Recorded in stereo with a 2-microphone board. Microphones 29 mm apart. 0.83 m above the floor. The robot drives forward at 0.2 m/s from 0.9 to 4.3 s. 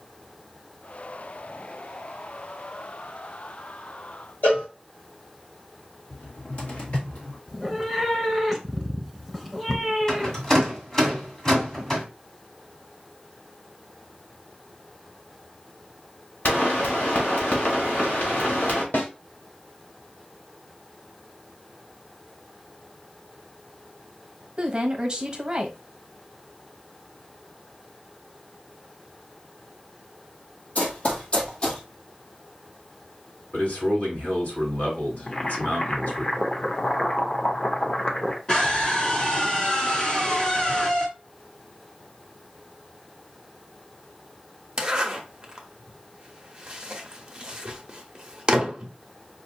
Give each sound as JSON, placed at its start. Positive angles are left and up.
{"t": 4.4, "sound": "a cowbell", "side_deg": 80, "distance_m": 1.7}
{"t": 6.1, "sound": "a cupboard door", "side_deg": 50, "distance_m": 1.8}
{"t": 7.5, "sound": "a cat meowing", "side_deg": 10, "distance_m": 0.8}
{"t": 10.1, "sound": "a rattle", "side_deg": 20, "distance_m": 1.8}
{"t": 16.4, "sound": "a pop", "side_deg": 75, "distance_m": 2.5}
{"t": 18.9, "sound": "a snare drum", "side_deg": 80, "distance_m": 1.6}
{"t": 24.6, "sound": "a woman speaking", "side_deg": -30, "distance_m": 0.8}
{"t": 30.8, "sound": "running footsteps", "side_deg": 50, "distance_m": 1.9}
{"t": 33.5, "sound": "a man speaking", "side_deg": 50, "distance_m": 2.0}
{"t": 35.3, "sound": "boiling", "side_deg": 30, "distance_m": 0.6}
{"t": 38.5, "sound": "a scream", "side_deg": 30, "distance_m": 2.5}
{"t": 44.8, "sound": "a zipper", "side_deg": -20, "distance_m": 0.9}